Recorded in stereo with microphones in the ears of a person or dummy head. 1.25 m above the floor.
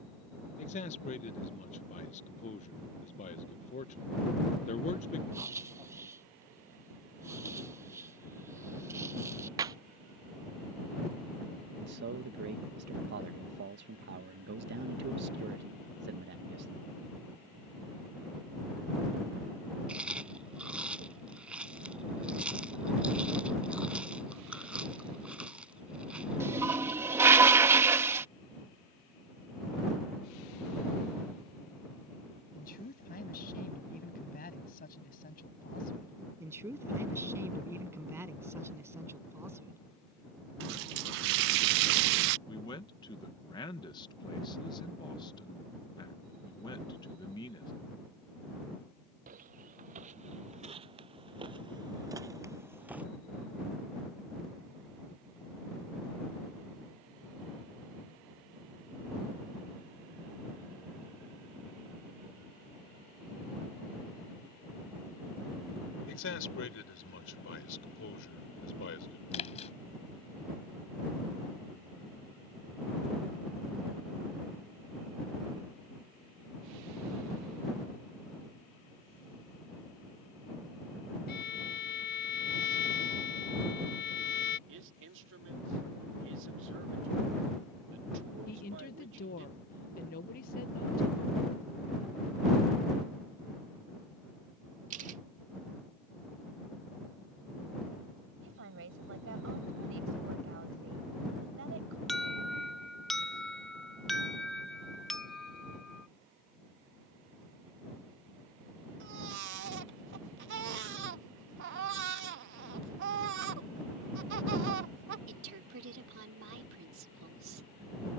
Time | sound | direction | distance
0.6 | a man speaking | 40° left (ahead or behind) | ?
5.3 | breathing | 15° right (ahead or behind) | ?
9.6 | a clap | 20° right (ahead or behind) | ?
11.8 | a man speaking | 60° right (ahead or behind) | ?
19.9 | chewing | 5° right (ahead or behind) | ?
26.4 | a toilet flushing | 15° right (ahead or behind) | ?
32.5 | a man speaking | 50° left (ahead or behind) | ?
36.4 | a man speaking | 15° right (ahead or behind) | ?
40.6 | a running tap | 60° right (ahead or behind) | ?
42.5 | a man speaking | 25° left (ahead or behind) | ?
49.3 | footsteps | 45° right (ahead or behind) | ?
66.1 | a man speaking | 75° left (ahead or behind) | ?
69.3 | a splash | 40° left (ahead or behind) | ?
81.3 | a violin | 55° left (ahead or behind) | ?
84.7 | a man speaking | 70° right (ahead or behind) | ?
88.5 | a woman speaking | 50° left (ahead or behind) | ?
94.9 | a camera shutter | 45° right (ahead or behind) | ?
98.4 | a woman speaking | 75° right (ahead or behind) | ?
102.1 | an alarm | centre (ahead or behind) | ?
109.0 | a baby crying | 65° right (ahead or behind) | ?
115.3 | a woman speaking | 75° right (ahead or behind) | ?